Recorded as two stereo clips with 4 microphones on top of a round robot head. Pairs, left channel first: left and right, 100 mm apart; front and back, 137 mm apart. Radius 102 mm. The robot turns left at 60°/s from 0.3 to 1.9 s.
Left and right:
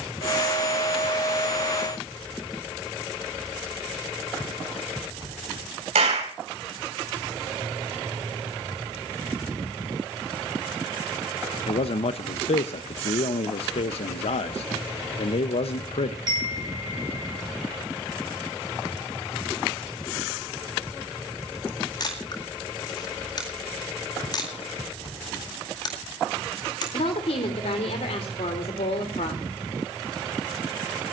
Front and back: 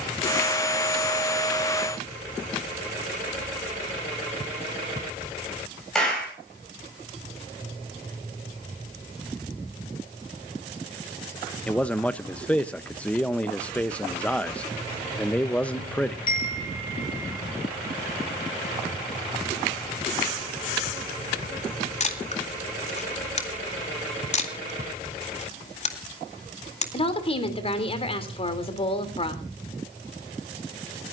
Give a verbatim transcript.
There wasn't much of his face I could see, only his face and his eyes, and they wasn't pretty. And all the payment the brownie ever asked for was a bowl of broth.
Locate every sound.
6.0 s a clap: 90° right, 6.5 m
11.7 s a man speaking: 80° left, 0.7 m
16.3 s a chime: 35° right, 3.5 m
22.0 s a camera shutter: 35° left, 2 m
26.9 s a woman speaking: 45° left, 3 m